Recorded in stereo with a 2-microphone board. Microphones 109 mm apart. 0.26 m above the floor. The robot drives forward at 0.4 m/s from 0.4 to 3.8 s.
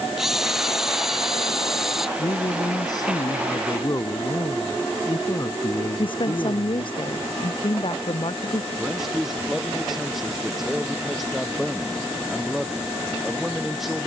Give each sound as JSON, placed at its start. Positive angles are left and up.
{"t": 0.2, "sound": "a camera shutter", "side_deg": -5}
{"t": 2.2, "sound": "a man speaking", "side_deg": 40}
{"t": 6.0, "sound": "a woman speaking", "side_deg": 50}
{"t": 8.8, "sound": "a man speaking", "side_deg": 0}